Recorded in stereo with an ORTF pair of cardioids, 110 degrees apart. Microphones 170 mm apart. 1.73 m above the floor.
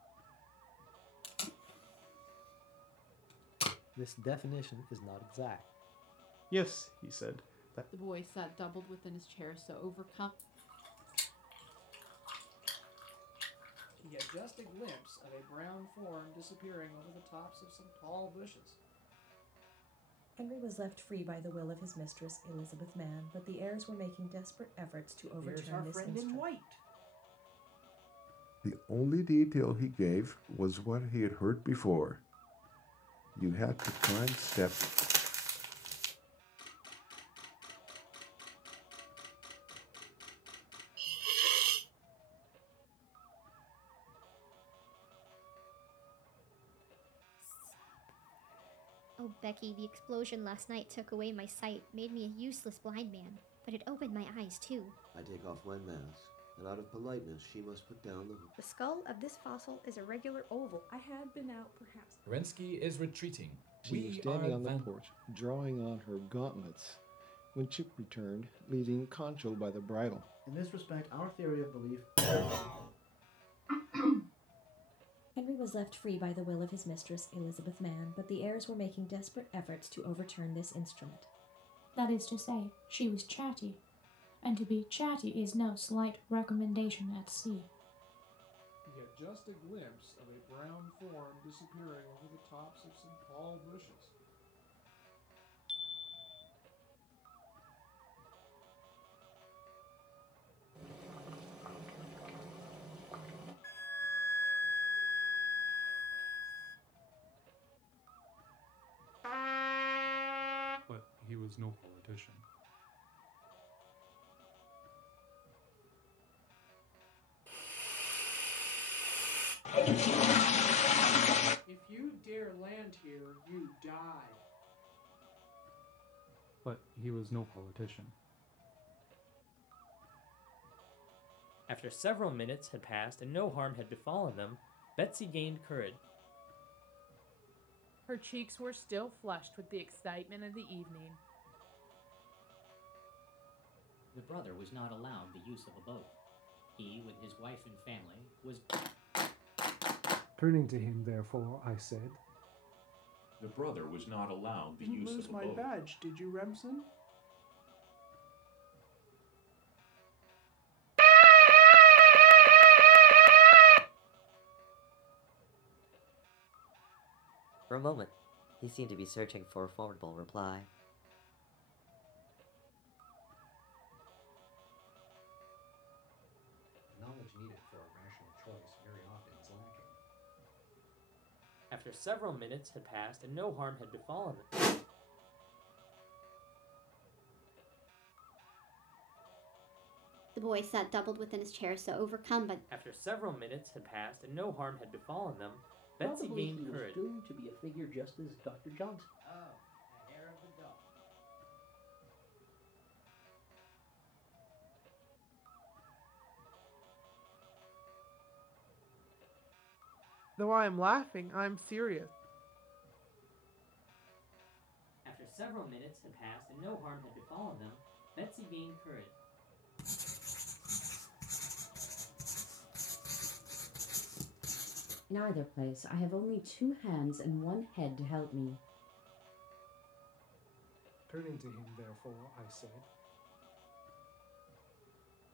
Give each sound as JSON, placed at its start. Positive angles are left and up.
{"t": 1.2, "sound": "tape being pulled", "azimuth_deg": 35, "distance_m": 1.9}
{"t": 4.0, "sound": "a man speaking", "azimuth_deg": 60, "distance_m": 0.9}
{"t": 6.5, "sound": "a man speaking", "azimuth_deg": 5, "distance_m": 0.7}
{"t": 7.9, "sound": "a woman speaking", "azimuth_deg": 30, "distance_m": 1.2}
{"t": 10.4, "sound": "chewing", "azimuth_deg": 65, "distance_m": 3.5}
{"t": 14.0, "sound": "a man speaking", "azimuth_deg": 45, "distance_m": 2.0}
{"t": 20.4, "sound": "a woman speaking", "azimuth_deg": -15, "distance_m": 1.7}
{"t": 25.4, "sound": "a man speaking", "azimuth_deg": -65, "distance_m": 1.0}
{"t": 28.6, "sound": "a man speaking", "azimuth_deg": 15, "distance_m": 0.8}
{"t": 33.8, "sound": "crumpling", "azimuth_deg": -20, "distance_m": 1.5}
{"t": 36.6, "sound": "a camera shutter", "azimuth_deg": 25, "distance_m": 2.5}
{"t": 41.0, "sound": "a hiss", "azimuth_deg": -65, "distance_m": 0.5}
{"t": 47.4, "sound": "whispering", "azimuth_deg": 45, "distance_m": 0.9}
{"t": 49.2, "sound": "a woman speaking", "azimuth_deg": -50, "distance_m": 0.7}
{"t": 55.1, "sound": "a man speaking", "azimuth_deg": -20, "distance_m": 1.3}
{"t": 58.6, "sound": "a woman speaking", "azimuth_deg": 65, "distance_m": 0.8}
{"t": 60.9, "sound": "a woman speaking", "azimuth_deg": 15, "distance_m": 1.9}
{"t": 62.3, "sound": "a man speaking", "azimuth_deg": -60, "distance_m": 1.2}
{"t": 63.8, "sound": "a man speaking", "azimuth_deg": -5, "distance_m": 0.8}
{"t": 70.5, "sound": "a man speaking", "azimuth_deg": 65, "distance_m": 2.0}
{"t": 72.2, "sound": "a clunk", "azimuth_deg": 5, "distance_m": 1.9}
{"t": 73.7, "sound": "throat clearing", "azimuth_deg": 0, "distance_m": 2.0}
{"t": 75.4, "sound": "a woman speaking", "azimuth_deg": 35, "distance_m": 1.0}
{"t": 82.0, "sound": "a woman speaking", "azimuth_deg": 35, "distance_m": 2.0}
{"t": 88.9, "sound": "a man speaking", "azimuth_deg": 30, "distance_m": 1.9}
{"t": 95.7, "sound": "a chime", "azimuth_deg": -5, "distance_m": 1.2}
{"t": 100.8, "sound": "boiling", "azimuth_deg": -5, "distance_m": 2.0}
{"t": 103.6, "sound": "a flute", "azimuth_deg": 15, "distance_m": 0.7}
{"t": 109.2, "sound": "a trumpet", "azimuth_deg": 0, "distance_m": 1.5}
{"t": 110.9, "sound": "a man speaking", "azimuth_deg": -70, "distance_m": 1.0}
{"t": 117.5, "sound": "a hiss", "azimuth_deg": 10, "distance_m": 2.5}
{"t": 119.7, "sound": "a toilet flushing", "azimuth_deg": 40, "distance_m": 0.7}
{"t": 121.7, "sound": "a woman speaking", "azimuth_deg": 65, "distance_m": 3.0}
{"t": 126.7, "sound": "a man speaking", "azimuth_deg": 5, "distance_m": 0.7}
{"t": 131.7, "sound": "a man speaking", "azimuth_deg": 50, "distance_m": 0.7}
{"t": 138.1, "sound": "a woman speaking", "azimuth_deg": -10, "distance_m": 0.8}
{"t": 144.1, "sound": "a man speaking", "azimuth_deg": 35, "distance_m": 2.0}
{"t": 148.7, "sound": "a clap", "azimuth_deg": 30, "distance_m": 1.4}
{"t": 150.4, "sound": "a man speaking", "azimuth_deg": -70, "distance_m": 0.6}
{"t": 153.4, "sound": "a man speaking", "azimuth_deg": 50, "distance_m": 2.5}
{"t": 154.8, "sound": "a woman speaking", "azimuth_deg": -5, "distance_m": 1.6}
{"t": 161.0, "sound": "a scream", "azimuth_deg": -55, "distance_m": 0.8}
{"t": 167.7, "sound": "a man speaking", "azimuth_deg": 25, "distance_m": 0.7}
{"t": 176.9, "sound": "a man speaking", "azimuth_deg": 70, "distance_m": 3.5}
{"t": 181.7, "sound": "a man speaking", "azimuth_deg": -25, "distance_m": 1.3}
{"t": 184.5, "sound": "a whoosh", "azimuth_deg": 5, "distance_m": 2.0}
{"t": 190.4, "sound": "a woman speaking", "azimuth_deg": -35, "distance_m": 1.1}
{"t": 192.7, "sound": "a man speaking", "azimuth_deg": -10, "distance_m": 1.5}
{"t": 196.0, "sound": "a man speaking", "azimuth_deg": 10, "distance_m": 1.8}
{"t": 199.2, "sound": "a man speaking", "azimuth_deg": 70, "distance_m": 3.5}
{"t": 210.4, "sound": "a woman speaking", "azimuth_deg": -10, "distance_m": 0.5}
{"t": 215.1, "sound": "a man speaking", "azimuth_deg": 60, "distance_m": 3.5}
{"t": 219.8, "sound": "writing", "azimuth_deg": 20, "distance_m": 1.2}
{"t": 225.1, "sound": "a woman speaking", "azimuth_deg": 60, "distance_m": 1.0}
{"t": 231.1, "sound": "a man speaking", "azimuth_deg": 5, "distance_m": 2.5}